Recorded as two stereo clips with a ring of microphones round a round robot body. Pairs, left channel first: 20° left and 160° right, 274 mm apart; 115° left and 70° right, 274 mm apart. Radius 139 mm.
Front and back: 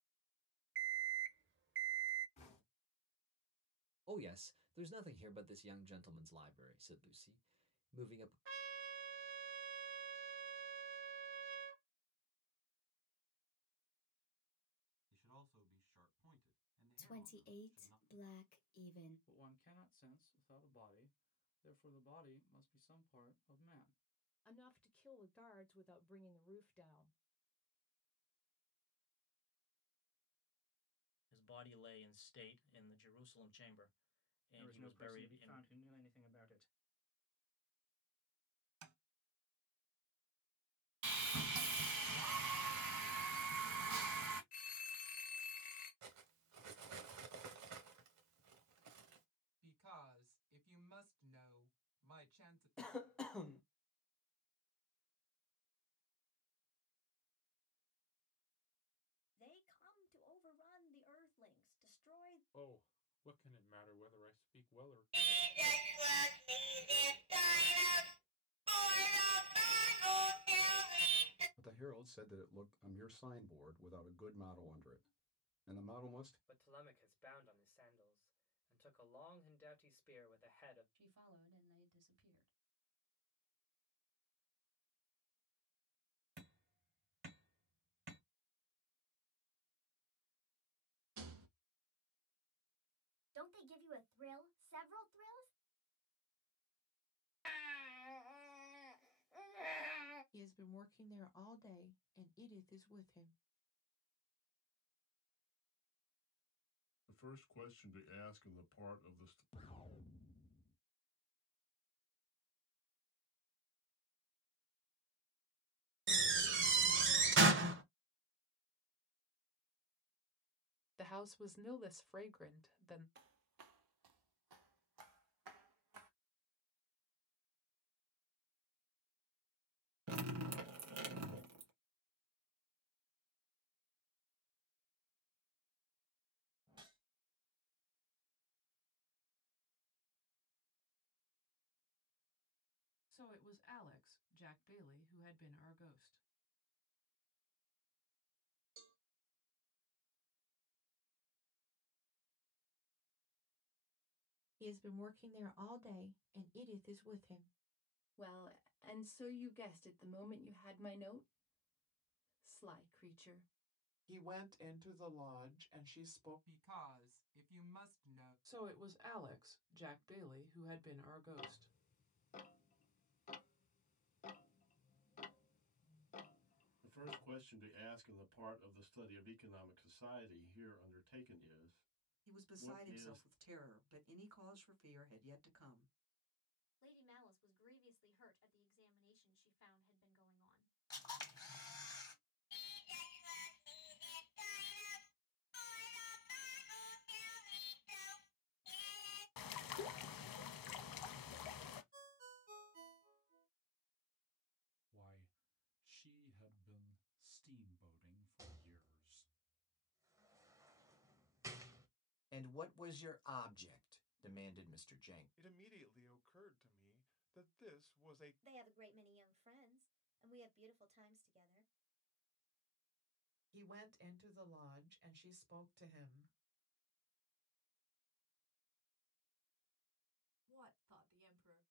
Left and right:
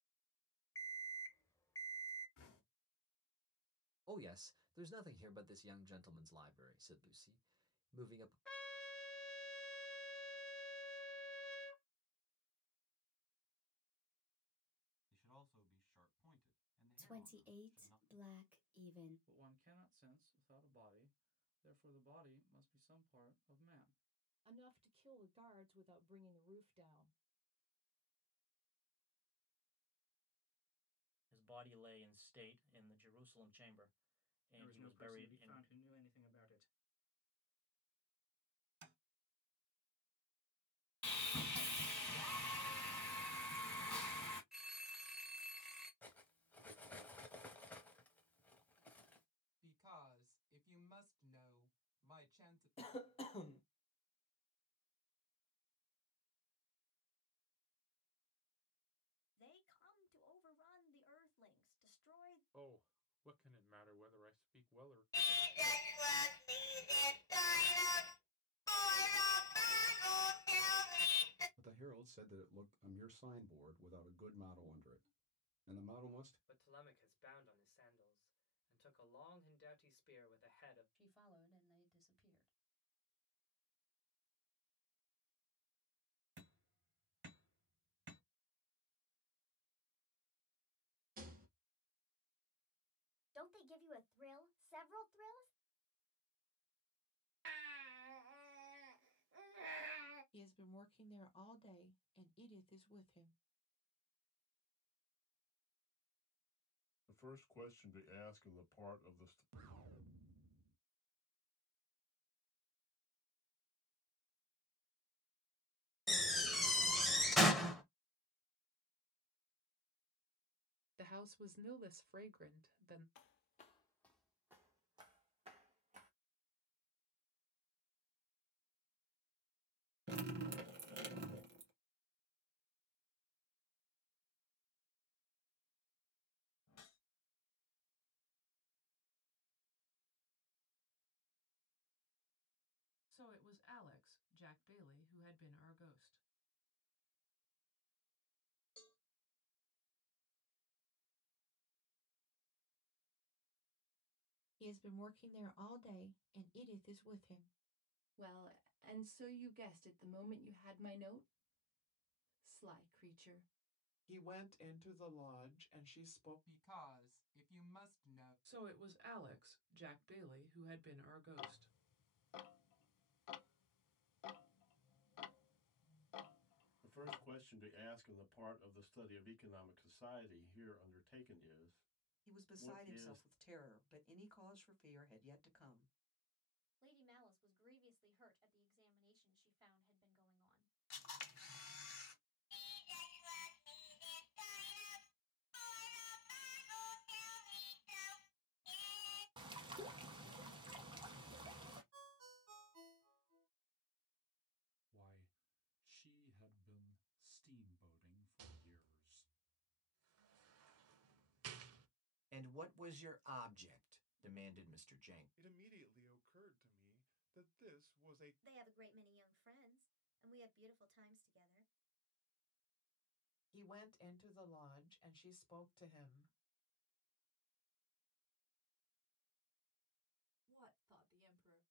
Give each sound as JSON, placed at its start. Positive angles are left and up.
{"t": 0.8, "sound": "an alarm clock", "azimuth_deg": -170, "distance_m": 0.6}
{"t": 2.4, "sound": "knocking", "azimuth_deg": 85, "distance_m": 1.6}
{"t": 4.1, "sound": "a man speaking", "azimuth_deg": -120, "distance_m": 0.9}
{"t": 8.4, "sound": "a trumpet", "azimuth_deg": -160, "distance_m": 1.2}
{"t": 15.1, "sound": "a man speaking", "azimuth_deg": -160, "distance_m": 3.0}
{"t": 17.0, "sound": "a woman speaking", "azimuth_deg": 10, "distance_m": 1.0}
{"t": 19.3, "sound": "a man speaking", "azimuth_deg": -20, "distance_m": 1.3}
{"t": 24.4, "sound": "a woman speaking", "azimuth_deg": -55, "distance_m": 0.9}
{"t": 31.3, "sound": "a man speaking", "azimuth_deg": 15, "distance_m": 1.3}
{"t": 34.6, "sound": "a man speaking", "azimuth_deg": 110, "distance_m": 1.9}
{"t": 38.8, "sound": "tapping", "azimuth_deg": -120, "distance_m": 0.7}
{"t": 41.0, "sound": "sawing", "azimuth_deg": -160, "distance_m": 2.5}
{"t": 44.5, "sound": "a phone ringing", "azimuth_deg": 20, "distance_m": 0.9}
{"t": 46.0, "sound": "cutlery clinking", "azimuth_deg": -165, "distance_m": 0.9}
{"t": 49.6, "sound": "a woman speaking", "azimuth_deg": -140, "distance_m": 2.0}
{"t": 52.8, "sound": "a cough", "azimuth_deg": 105, "distance_m": 0.9}
{"t": 59.4, "sound": "a woman speaking", "azimuth_deg": 80, "distance_m": 1.5}
{"t": 62.5, "sound": "a man speaking", "azimuth_deg": 15, "distance_m": 0.8}
{"t": 65.1, "sound": "singing", "azimuth_deg": 175, "distance_m": 0.8}
{"t": 71.6, "sound": "a man speaking", "azimuth_deg": -70, "distance_m": 1.0}
{"t": 76.5, "sound": "a man speaking", "azimuth_deg": 100, "distance_m": 1.7}
{"t": 81.0, "sound": "a woman speaking", "azimuth_deg": -155, "distance_m": 2.5}
{"t": 86.4, "sound": "hammering", "azimuth_deg": -110, "distance_m": 2.5}
{"t": 91.2, "sound": "a rattle", "azimuth_deg": -130, "distance_m": 1.4}
{"t": 93.3, "sound": "a woman speaking", "azimuth_deg": -155, "distance_m": 2.5}
{"t": 97.5, "sound": "a baby crying", "azimuth_deg": -70, "distance_m": 1.2}
{"t": 100.3, "sound": "a woman speaking", "azimuth_deg": 80, "distance_m": 1.2}
{"t": 107.1, "sound": "a man speaking", "azimuth_deg": 35, "distance_m": 1.8}
{"t": 109.5, "sound": "an explosion", "azimuth_deg": -45, "distance_m": 0.7}
{"t": 116.1, "sound": "a door slam", "azimuth_deg": -155, "distance_m": 1.0}
{"t": 121.0, "sound": "a woman speaking", "azimuth_deg": -70, "distance_m": 1.0}
{"t": 123.2, "sound": "footsteps", "azimuth_deg": 150, "distance_m": 0.5}
{"t": 130.1, "sound": "dripping", "azimuth_deg": -120, "distance_m": 1.4}
{"t": 136.7, "sound": "a whoosh", "azimuth_deg": 130, "distance_m": 1.3}
{"t": 143.1, "sound": "a woman speaking", "azimuth_deg": 75, "distance_m": 1.9}
{"t": 148.8, "sound": "a cowbell", "azimuth_deg": -165, "distance_m": 1.5}
{"t": 154.6, "sound": "a woman speaking", "azimuth_deg": 135, "distance_m": 1.2}
{"t": 158.2, "sound": "a woman speaking", "azimuth_deg": -50, "distance_m": 1.1}
{"t": 164.1, "sound": "a woman speaking", "azimuth_deg": 145, "distance_m": 1.6}
{"t": 166.5, "sound": "a woman speaking", "azimuth_deg": -160, "distance_m": 2.5}
{"t": 168.4, "sound": "a woman speaking", "azimuth_deg": -90, "distance_m": 1.6}
{"t": 171.4, "sound": "ticking", "azimuth_deg": 85, "distance_m": 0.5}
{"t": 176.8, "sound": "a man speaking", "azimuth_deg": -160, "distance_m": 2.0}
{"t": 182.3, "sound": "a woman speaking", "azimuth_deg": -160, "distance_m": 2.0}
{"t": 186.8, "sound": "a woman speaking", "azimuth_deg": 0, "distance_m": 1.8}
{"t": 190.9, "sound": "a camera shutter", "azimuth_deg": 95, "distance_m": 1.9}
{"t": 192.5, "sound": "singing", "azimuth_deg": 80, "distance_m": 0.8}
{"t": 199.4, "sound": "a bird", "azimuth_deg": 5, "distance_m": 0.7}
{"t": 201.9, "sound": "a ringtone", "azimuth_deg": -100, "distance_m": 1.6}
{"t": 204.9, "sound": "a man speaking", "azimuth_deg": -115, "distance_m": 2.5}
{"t": 208.4, "sound": "a rattle", "azimuth_deg": -80, "distance_m": 0.5}
{"t": 212.3, "sound": "a man speaking", "azimuth_deg": -35, "distance_m": 1.1}
{"t": 215.4, "sound": "a man speaking", "azimuth_deg": -65, "distance_m": 1.0}
{"t": 218.4, "sound": "a woman speaking", "azimuth_deg": -100, "distance_m": 1.2}
{"t": 223.5, "sound": "a woman speaking", "azimuth_deg": 180, "distance_m": 1.8}
{"t": 230.5, "sound": "a woman speaking", "azimuth_deg": -145, "distance_m": 2.0}